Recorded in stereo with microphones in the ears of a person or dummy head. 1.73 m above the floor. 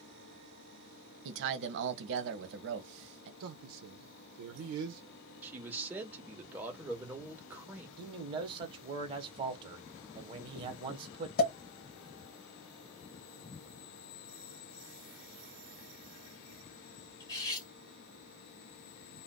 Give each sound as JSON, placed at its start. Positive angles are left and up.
{"t": 1.2, "sound": "a man speaking", "side_deg": -60, "distance_m": 0.8}
{"t": 3.4, "sound": "a man speaking", "side_deg": -85, "distance_m": 0.6}
{"t": 5.4, "sound": "a man speaking", "side_deg": -10, "distance_m": 1.0}
{"t": 8.0, "sound": "a man speaking", "side_deg": -25, "distance_m": 1.2}
{"t": 11.4, "sound": "a pop", "side_deg": 50, "distance_m": 1.3}
{"t": 17.2, "sound": "cutlery clinking", "side_deg": 20, "distance_m": 1.5}